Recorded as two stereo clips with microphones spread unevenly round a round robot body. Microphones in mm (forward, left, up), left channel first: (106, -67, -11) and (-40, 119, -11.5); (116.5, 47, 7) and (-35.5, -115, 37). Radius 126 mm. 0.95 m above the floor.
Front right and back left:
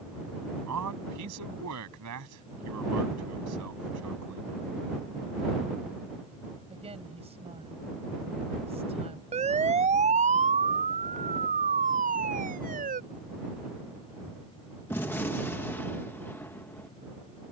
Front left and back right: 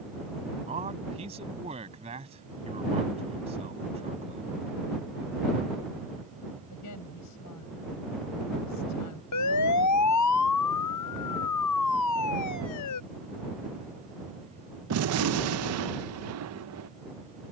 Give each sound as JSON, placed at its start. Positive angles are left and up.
{"t": 0.6, "sound": "a man speaking", "azimuth_deg": 160}
{"t": 6.7, "sound": "a woman speaking", "azimuth_deg": 60}
{"t": 9.3, "sound": "a siren", "azimuth_deg": 65}
{"t": 14.9, "sound": "a gunshot", "azimuth_deg": -135}